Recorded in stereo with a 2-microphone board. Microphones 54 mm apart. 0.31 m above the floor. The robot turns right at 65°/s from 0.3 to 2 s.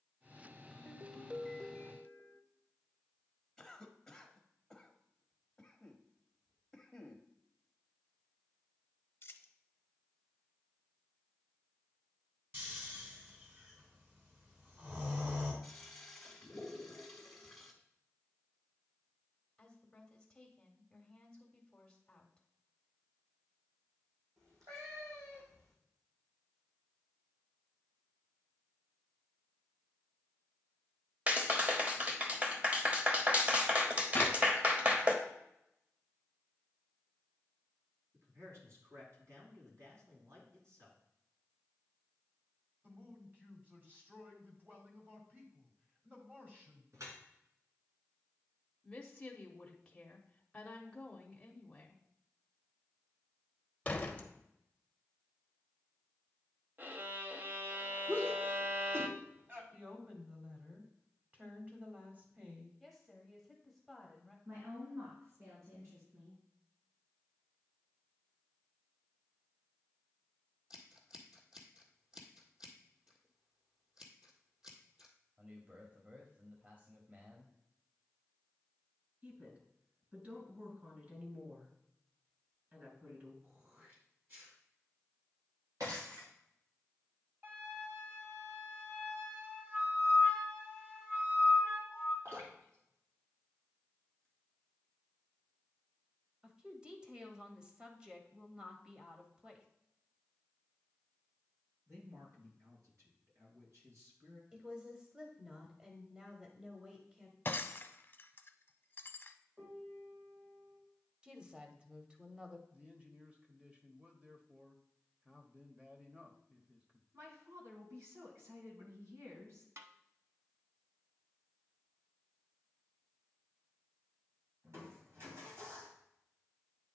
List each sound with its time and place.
0.7 s a ringtone: 50° right, 0.6 m; by 2.4 s 35° left, 0.6 m
3.6 s a cough: 15° left (ahead or behind), 1.2 m
9.2 s a dropped coin: 45° left (ahead or behind), 0.6 m
12.5 s snoring: 40° right (ahead or behind), 2.5 m
15.6 s a toilet flushing: centre (ahead or behind), 1.6 m
19.6 s a woman speaking: 20° left (ahead or behind), 1.7 m
24.4 s a cat meowing: 85° right, 4 m
31.3 s a clap: 25° right (ahead or behind), 1.0 m
34.1 s a clap: 35° left (ahead or behind), 1.3 m
38.1 s a man speaking: 60° right (ahead or behind), 2.5 m
42.8 s a man speaking: 35° right (ahead or behind), 1.9 m
46.9 s dripping: 75° right (ahead or behind), 1.8 m
48.8 s a woman speaking: 15° left (ahead or behind), 0.9 m
53.9 s a door slam: 25° left (ahead or behind), 1.0 m
56.8 s a violin: 35° right (ahead or behind), 0.7 m
58.1 s a shout: 40° right (ahead or behind), 1.9 m
59.7 s a woman speaking: 30° right (ahead or behind), 1.8 m
62.8 s a woman speaking: centre (ahead or behind), 1.2 m
64.5 s a woman speaking: 60° right (ahead or behind), 3.5 m
70.7 s scissors: 15° right (ahead or behind), 1.6 m
75.4 s a man speaking: 35° right (ahead or behind), 1.2 m
79.2 s a woman speaking: 30° right (ahead or behind), 3.5 m
83.4 s throat clearing: 35° right (ahead or behind), 2.5 m
85.8 s breaking glass: 85° right, 3 m
87.4 s a flute: 45° right (ahead or behind), 2 m
92.2 s dripping: 60° right (ahead or behind), 2.5 m
96.4 s a woman speaking: 15° right (ahead or behind), 1.3 m
101.9 s a man speaking: 65° right (ahead or behind), 4 m
104.5 s a woman speaking: 15° right (ahead or behind), 1.1 m
107.5 s breaking glass: 40° left (ahead or behind), 0.6 m
109.6 s a piano: 40° right (ahead or behind), 4 m
111.2 s a woman speaking: 15° right (ahead or behind), 1.0 m
112.7 s a man speaking: 20° right (ahead or behind), 1.0 m
117.1 s a woman speaking: 55° right (ahead or behind), 2 m
119.8 s a snare drum: 60° right (ahead or behind), 0.6 m
124.6 s crushing: 55° right (ahead or behind), 2.5 m